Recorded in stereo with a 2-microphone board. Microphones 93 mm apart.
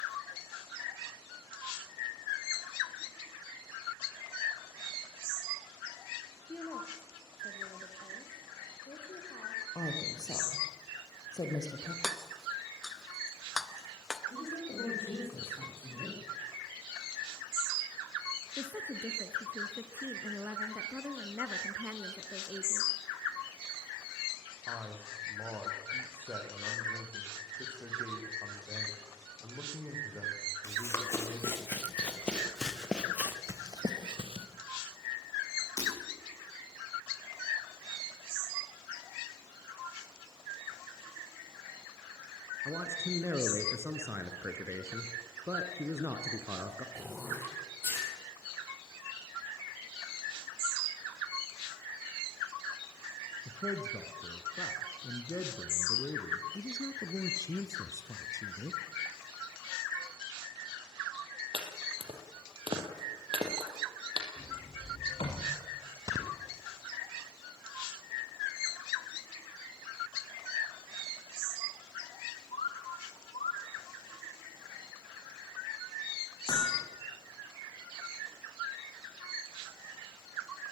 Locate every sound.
6.5 s a woman speaking: 15° left (ahead or behind), 2.5 m; by 9.7 s 70° left (ahead or behind), 4.5 m
9.8 s a woman speaking: 40° left (ahead or behind), 3 m
12.0 s hammering: centre (ahead or behind), 0.9 m
14.3 s a woman speaking: 70° left (ahead or behind), 9 m
18.6 s a woman speaking: 20° right (ahead or behind), 1.2 m
24.7 s a man speaking: 20° right (ahead or behind), 5.5 m
30.6 s running footsteps: 30° left (ahead or behind), 5 m; by 34.5 s 70° right (ahead or behind), 2 m
35.8 s breaking glass: 35° left (ahead or behind), 7 m
42.6 s a man speaking: 25° right (ahead or behind), 1.9 m
47.0 s throat clearing: 20° left (ahead or behind), 4.5 m
53.5 s a man speaking: 30° left (ahead or behind), 1.7 m
56.5 s a woman speaking: 35° left (ahead or behind), 1.3 m
61.5 s chopping: 60° right (ahead or behind), 3 m
64.4 s a sliding door: 75° left (ahead or behind), 4.5 m
66.1 s snoring: 35° right (ahead or behind), 3 m
72.5 s a bird: 65° left (ahead or behind), 0.5 m
76.5 s hammering: 45° left (ahead or behind), 4 m